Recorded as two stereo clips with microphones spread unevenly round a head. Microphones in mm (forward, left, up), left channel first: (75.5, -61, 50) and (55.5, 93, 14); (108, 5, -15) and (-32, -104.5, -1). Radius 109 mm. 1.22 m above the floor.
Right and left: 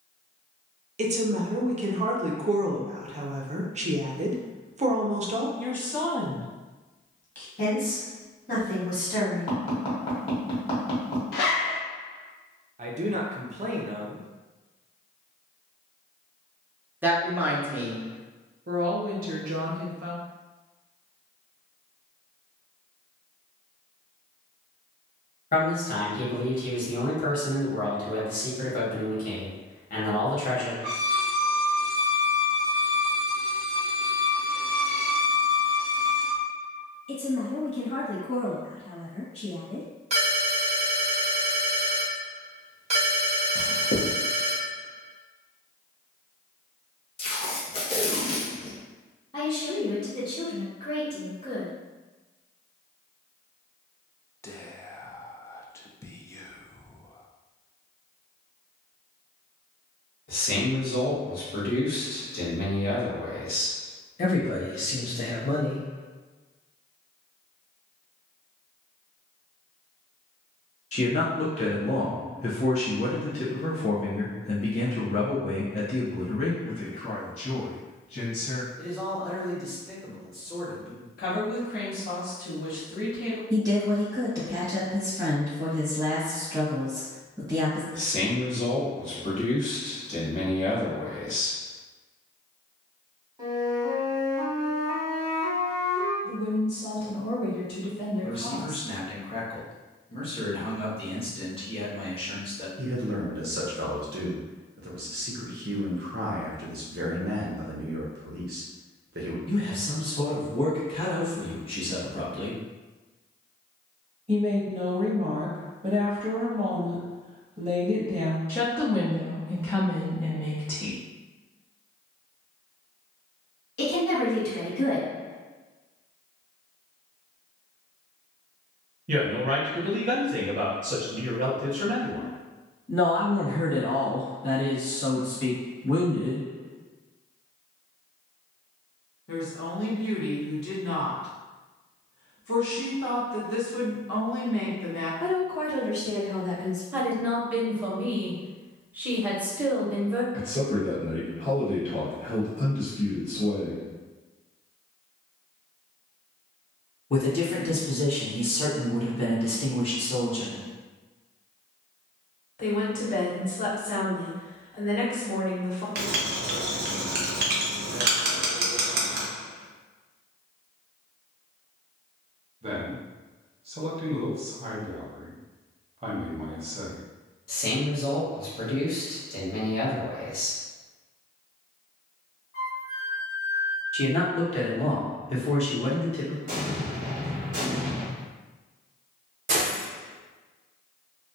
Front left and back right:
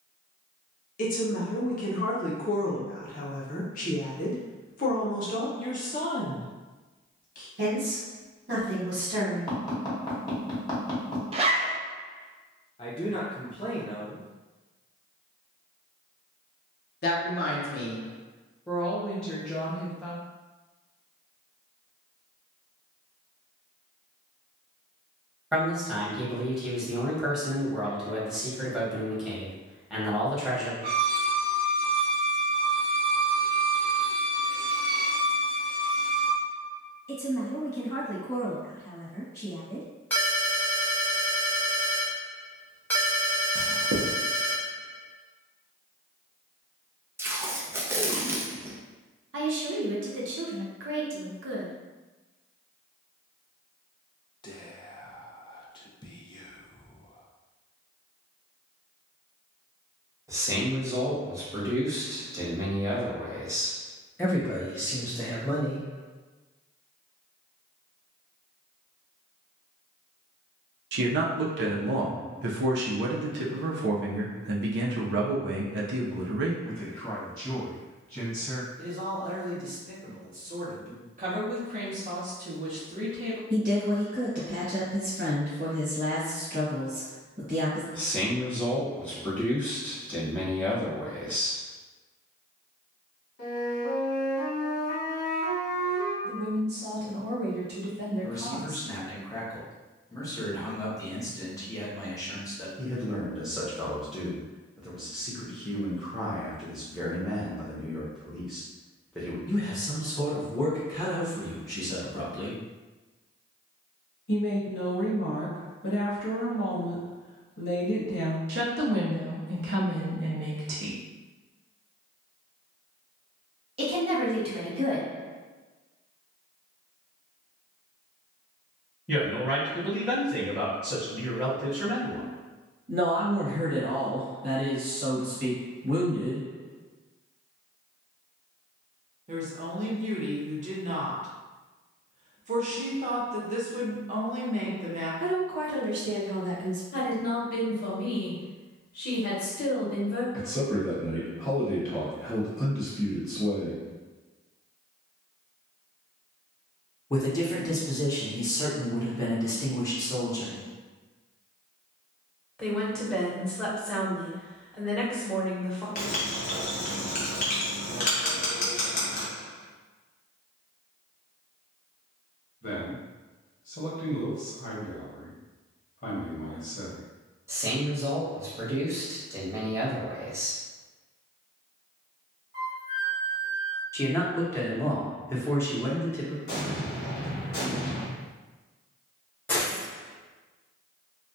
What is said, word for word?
It's a matter we can hardly quarrel about, however, she added, for almost all— Your son! Hence, nothing was stirring. I do not complain of— That reminds me. For all winter, John had found— From this time, he believed he was the only person in the world who had the secret of opening the cave, and that all the treasure— It's a matter we can hardly quarrel about, however, she added. I assure you it did the children a great deal of good. Dare to be you. The same result was produced in many other ways. Everybody seems to have money. She had not looked at it long before she wetted the tip of her forefinger and began to rub away at the obliterate. With a cry of joy, Jen said, It is all utterly despicable and sordid. Covered with cream sauce to which three tablespoons— He did what he could to patch up his friend for his last struggles with the opposite. The same result was produced in many other ways. The women sought an orator to defend their cause. The receiver snapped and crackled. Mercer had hung up the instant he had my assurance that— He had learned, as such fellows do, that there was a secret hue and cry after this very man by the New York police. That he would— You have some sort of work cut out for you, she said abruptly. He made no remark, but after a moment, laid it down, shut the window, and come in and make tea. It can never lead to any good. You have no right to believe anything about such near relatives from anyone. No, I weren't hurt at all. That is, so to speak, wounded. There's only Beauty who did not. For she thought that this would only make the matter— I don't quite understand how that is. Had it not been for me, she had still been virgin. At supper that night, holiday talk held undisputed sway. With a different disposition, he certainly would have been a distinguished soldier. They went to bed and slept soundly, and the next morning the father— Then, selecting Lilith's eye gallery, I made my essay. Same result was produced in many other ways. She had not looked at it long before she wetted the tip of—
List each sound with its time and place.
1.0 s a woman speaking: 75° left, 0.5 m
5.6 s a woman speaking: 5° right, 1.0 m
7.6 s a woman speaking: 125° right, 1.2 m
9.5 s tapping: 30° right, 1.0 m
11.3 s a zipper: 85° right, 0.5 m
12.8 s a man speaking: 95° left, 0.5 m
17.0 s a woman speaking: 30° left, 0.8 m
18.7 s a woman speaking: 125° left, 0.6 m
25.5 s a man speaking: 50° right, 1.2 m
30.8 s a violin: 115° right, 0.7 m
37.1 s a woman speaking: 35° right, 1.4 m
40.1 s a ringtone: 115° left, 0.6 m
43.5 s writing: 120° right, 0.7 m
47.2 s tape being pulled: 75° right, 0.5 m
49.3 s a woman speaking: 150° right, 0.7 m
54.4 s whispering: 5° right, 0.5 m
60.3 s a man speaking: 70° right, 1.1 m
64.2 s a man speaking: 40° right, 0.6 m
70.9 s a man speaking: 140° right, 0.6 m
76.6 s a man speaking: 35° right, 1.3 m
78.8 s a man speaking: 175° left, 0.9 m
81.2 s a woman speaking: 110° right, 0.8 m
83.5 s a woman speaking: 165° left, 1.0 m
87.9 s a man speaking: 40° right, 1.3 m
93.4 s a flute: 30° left, 1.1 m
96.2 s a woman speaking: 120° right, 1.1 m
98.2 s a man speaking: 25° right, 1.0 m
102.8 s a man speaking: 130° left, 0.6 m
109.5 s a man speaking: 25° right, 1.3 m
114.3 s a woman speaking: 50° left, 1.0 m
118.5 s a woman speaking: 165° right, 0.5 m
123.8 s a woman speaking: 85° right, 1.2 m
129.1 s a man speaking: 130° left, 0.8 m
132.9 s a man speaking: 115° right, 1.3 m
139.3 s a woman speaking: 95° right, 0.9 m
145.2 s a woman speaking: 140° right, 0.7 m
146.9 s a woman speaking: 25° left, 0.9 m
150.3 s a man speaking: 30° right, 1.3 m
157.1 s a man speaking: 30° right, 0.9 m
162.6 s a woman speaking: 45° right, 1.0 m
165.9 s writing: 90° left, 0.5 m
172.6 s a man speaking: 75° left, 0.8 m
177.5 s a man speaking: 65° right, 1.1 m
182.5 s a flute: 110° right, 1.3 m
183.9 s a man speaking: 40° right, 0.9 m
186.5 s an explosion: 65° left, 0.9 m
189.5 s a gunshot: 120° left, 0.5 m